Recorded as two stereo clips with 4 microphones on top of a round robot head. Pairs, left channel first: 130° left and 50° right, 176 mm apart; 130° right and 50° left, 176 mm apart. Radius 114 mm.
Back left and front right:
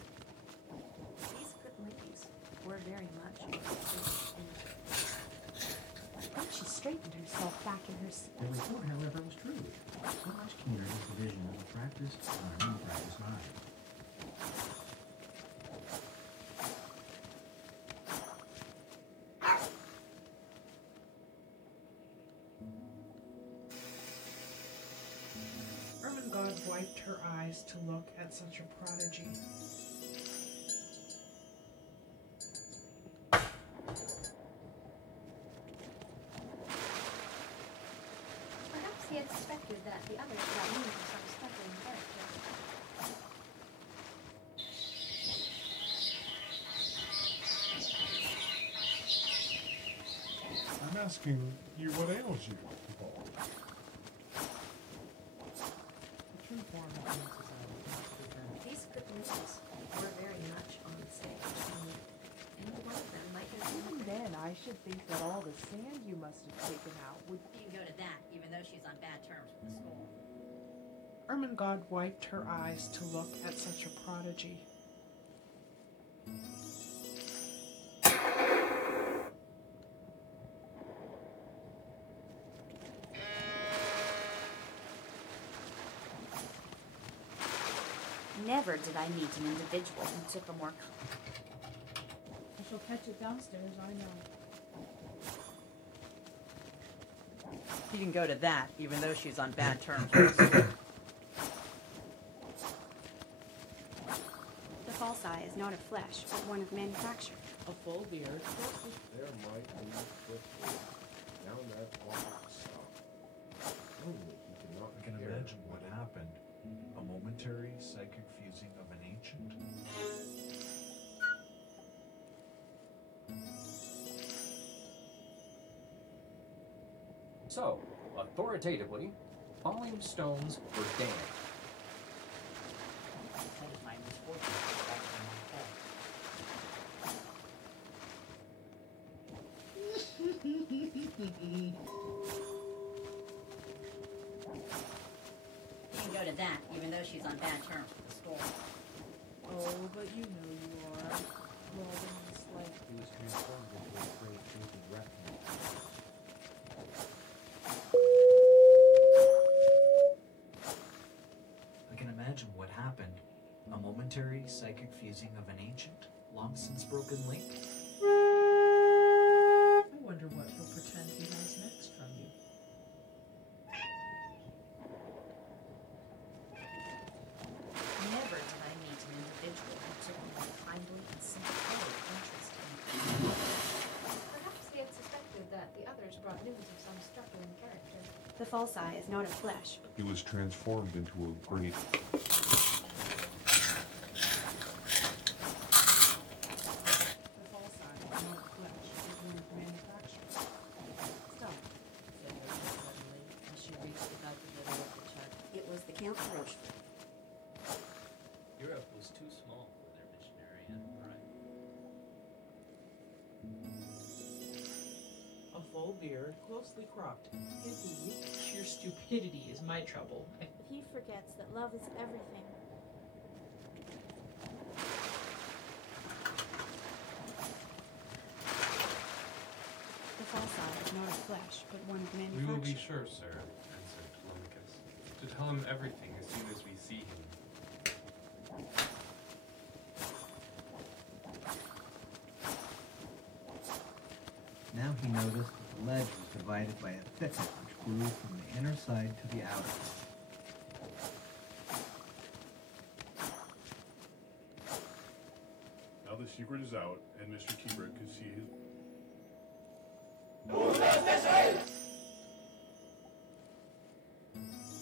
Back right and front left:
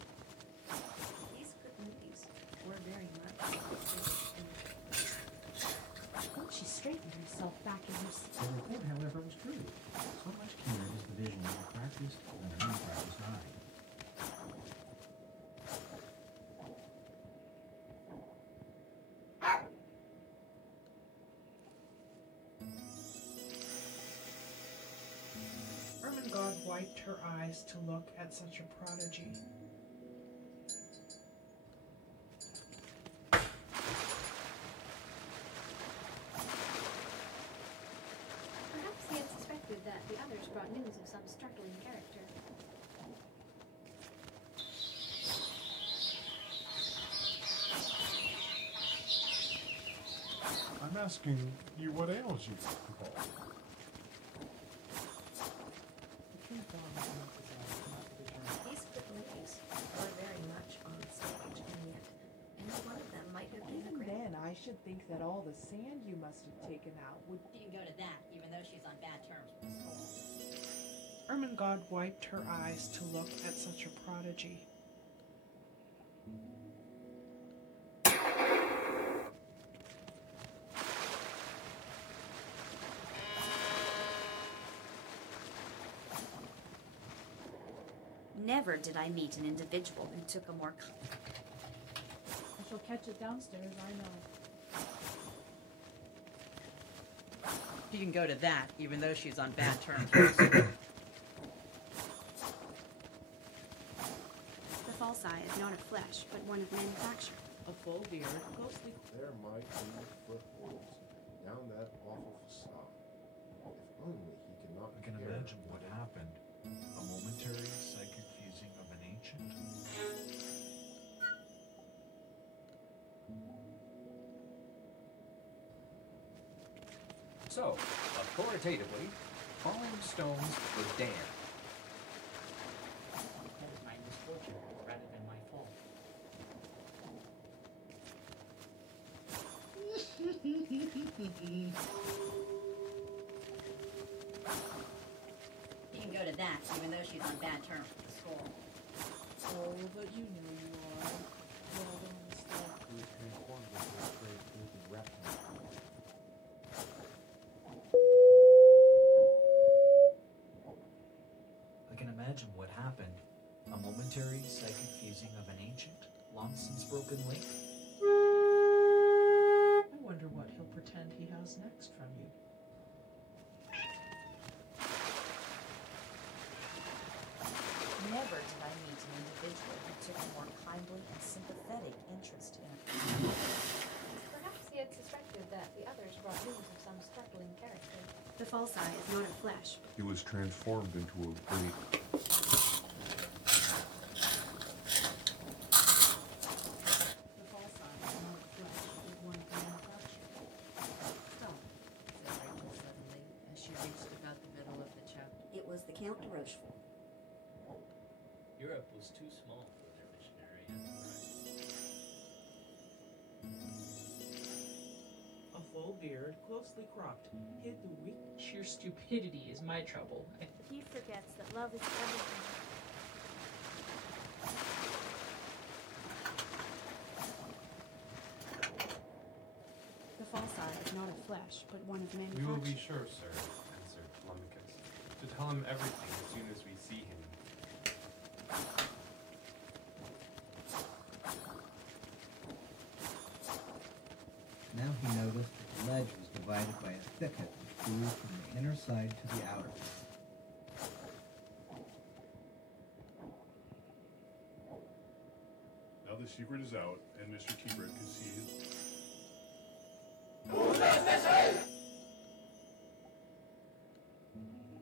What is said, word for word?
These good movies were very much and then she straightened herself back in her seat. The report, however, was true. So much keener was the vision of the practiced and unpracticed eye. Ermengarde wiped her eyes to look at such a prodigy. Perhaps he had suspected that the others got news of some struggling character. I'm asking you what ails you, Paul. These good movies were very much on stage, and any one of them might have been. Even then, I should think that all the sand you must have taken out would. You can go to that, even though she's on bad terms with the school. Ermengarde wiped her eyes to look at such a prodigy. Never did I meet an individual who took a more... I shall catch it downstairs, I know. You can go to that, even though she's on bad terms with the school. The false eye is not of flesh, but one of manufacture. A full beard. There might be a football down that awful stop. Only he could not I can imagine what happened. A momentary psychic fusing of an ancient. So, authoritatively, falling stones were damned. That was my misfortune back in my head. You can go to that, even though she's on bad terms with the school. Oh, but you know you are. Well, then stuff. He was transformed into a straight toothed reptile. I can imagine what happened. A momentary psychic fusing of an ancient, long since broken link. I wonder what he'll pretend he has next from you. Never did I meet an individual who took a more kindly and sympathetic interest in me. Perhaps he had suspected that the others brought news of some struggling character. The false eye is not of flesh. He was transformed into a great... The false eye is not of flesh, but one of manufacture. Stop, said Rachel suddenly, as she reached about the middle of the chest. It was the Count de Rochefort. Europe was too small for their missionary enterprise. A full beard, closely cropped. Sheer stupidity is my trouble. He forgets that love is everything. The false eye is not of flesh, but one of manufacture. We will be sure, sir, answered Telemachus, to tell him everything as soon as we see him. Now he noticed that the ledge was divided by a thicket which grew from the inner side to the outer. Now the secret is out, and Mister T-Bird can see it.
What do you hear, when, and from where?
1.3 s a woman speaking: 55° left, 0.9 m
3.5 s chewing: 55° left, 1.4 m
6.4 s a woman speaking: 135° right, 0.6 m
8.4 s a man speaking: 110° left, 1.8 m
12.6 s a snare drum: 80° right, 1.1 m
19.4 s a dog barking: 145° left, 1.0 m
23.7 s a buzzer: 170° right, 0.9 m
26.0 s a woman speaking: 80° right, 0.9 m
28.9 s a bell: 120° left, 1.0 m
33.3 s a door slam: 60° left, 1.4 m
38.7 s a woman speaking: 145° right, 1.6 m
44.6 s a bird: 160° left, 1.4 m
50.8 s a man speaking: 10° right, 0.6 m
56.3 s a man speaking: 110° left, 0.7 m
58.6 s a woman speaking: 115° left, 1.6 m
63.5 s a woman speaking: 130° right, 0.5 m
67.5 s a woman speaking: 175° left, 1.0 m
71.3 s a woman speaking: 80° left, 0.6 m
78.0 s a gunshot: 160° right, 1.2 m
83.1 s a violin: 85° right, 1.3 m
88.3 s a woman speaking: 30° left, 0.6 m
91.0 s typing on a keyboard: 115° left, 1.7 m
92.6 s a woman speaking: 140° left, 0.7 m
97.9 s a woman speaking: 155° right, 0.5 m
99.6 s throat clearing: 105° right, 1.2 m
104.9 s a woman speaking: 40° left, 0.5 m
107.7 s a woman speaking: 110° right, 0.8 m
109.1 s a man speaking: 170° left, 0.6 m
114.9 s a man speaking: 155° right, 1.6 m
119.8 s a violin: 70° left, 0.5 m
121.2 s a flute: 115° left, 1.7 m
127.5 s a man speaking: 115° right, 0.9 m
133.6 s a man speaking: 50° left, 1.4 m
139.8 s laughter: 135° left, 1.3 m
141.9 s a clink: 45° left, 0.8 m
145.9 s a woman speaking: 95° left, 1.6 m
149.5 s a woman speaking: 60° left, 0.6 m
152.9 s a man speaking: 150° left, 0.6 m
157.9 s an alarm: 70° right, 0.6 m
161.9 s a man speaking: 120° left, 1.5 m
168.0 s a flute: 120° left, 0.8 m
169.9 s a woman speaking: 115° left, 1.8 m
173.7 s a cat meowing: 150° right, 1.7 m
178.0 s a woman speaking: 60° right, 0.7 m
182.9 s a splash: 5° left, 0.8 m
184.3 s a woman speaking: 115° left, 1.6 m
188.4 s a woman speaking: 45° left, 1.0 m
190.0 s a man speaking: 160° left, 0.7 m
191.9 s chewing: 50° left, 0.6 m
197.4 s a woman speaking: 170° left, 0.9 m
201.3 s a woman speaking: 110° right, 0.8 m
205.5 s a woman speaking: 105° left, 1.1 m
208.6 s a man speaking: 105° left, 1.4 m
215.5 s a woman speaking: 170° right, 1.3 m
218.4 s a woman speaking: 100° left, 1.4 m
220.6 s a woman speaking: 145° left, 0.5 m
226.0 s crumpling: 135° left, 1.5 m
230.2 s a woman speaking: 170° left, 0.7 m
232.3 s a man speaking: 125° left, 1.5 m
237.8 s a clap: 105° left, 0.8 m
244.7 s a man speaking: 150° right, 1.7 m
249.8 s a whoosh: 125° right, 1.5 m
256.0 s a man speaking: 130° right, 1.3 m
257.5 s a camera shutter: 70° left, 1.0 m
260.5 s a shout: 95° right, 0.8 m